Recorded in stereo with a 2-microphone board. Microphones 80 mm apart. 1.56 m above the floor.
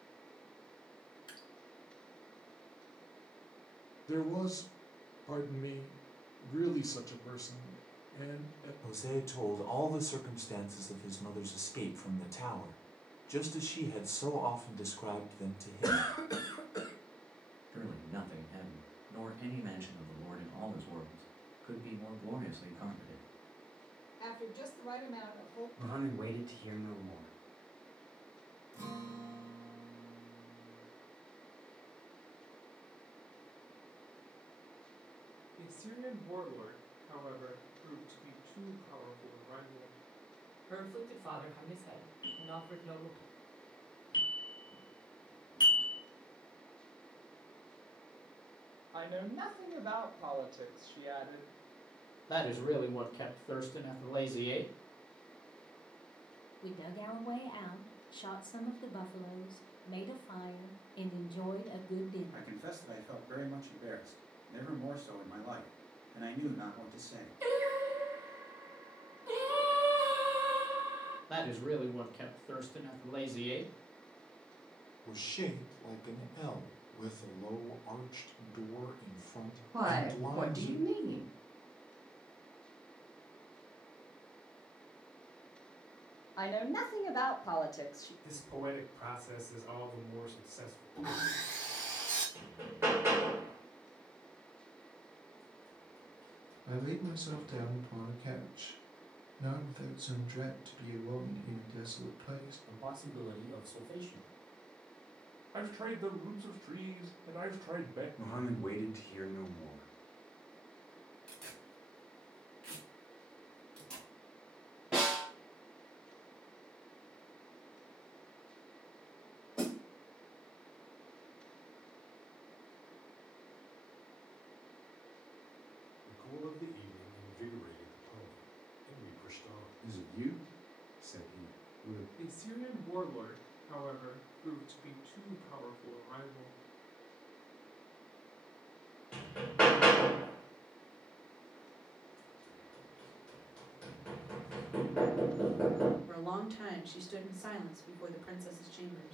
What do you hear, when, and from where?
1.3 s dripping: 80° left, 0.8 m
4.1 s a man speaking: 45° left (ahead or behind), 0.6 m
8.8 s a man speaking: 35° left (ahead or behind), 0.7 m
15.8 s a cough: 50° left (ahead or behind), 0.7 m
17.7 s a man speaking: 30° right (ahead or behind), 1.0 m
24.2 s a woman speaking: 65° left (ahead or behind), 0.9 m
25.8 s a man speaking: 55° right (ahead or behind), 1.4 m
28.7 s a guitar: 30° right (ahead or behind), 1.6 m
35.6 s a woman speaking: 35° right (ahead or behind), 0.7 m
40.7 s a woman speaking: centre (ahead or behind), 1.2 m
42.2 s a bell: 70° left (ahead or behind), 1.2 m
48.9 s a woman speaking: 65° right (ahead or behind), 0.6 m
52.3 s a man speaking: 60° left (ahead or behind), 0.8 m
56.6 s a woman speaking: 75° left (ahead or behind), 0.5 m
62.3 s a man speaking: 50° right (ahead or behind), 1.0 m
67.4 s singing: 30° right (ahead or behind), 1.5 m
71.3 s a man speaking: 5° left (ahead or behind), 1.0 m
75.0 s a man speaking: 60° left (ahead or behind), 0.7 m
79.7 s a woman speaking: 45° right (ahead or behind), 0.7 m
86.4 s a woman speaking: 50° left (ahead or behind), 0.6 m
88.2 s a man speaking: 50° right (ahead or behind), 1.4 m
91.0 s sawing: 15° left (ahead or behind), 1.4 m
92.3 s hammering: 35° right (ahead or behind), 1.0 m
96.7 s a man speaking: 80° right, 1.0 m
102.7 s a man speaking: 75° right (ahead or behind), 1.2 m
105.5 s a man speaking: 55° right (ahead or behind), 0.5 m
108.2 s a man speaking: 40° left (ahead or behind), 0.8 m
111.3 s tearing paper: 10° left (ahead or behind), 1.5 m
114.9 s a snare drum: 10° right (ahead or behind), 1.8 m
119.6 s a snare drum: 10° left (ahead or behind), 1.1 m
126.1 s a man speaking: 50° left (ahead or behind), 0.9 m
129.8 s a man speaking: 40° right (ahead or behind), 1.1 m
132.2 s a woman speaking: 15° left (ahead or behind), 1.3 m
139.1 s hammering: 10° left (ahead or behind), 0.8 m
146.1 s a woman speaking: 5° right (ahead or behind), 1.2 m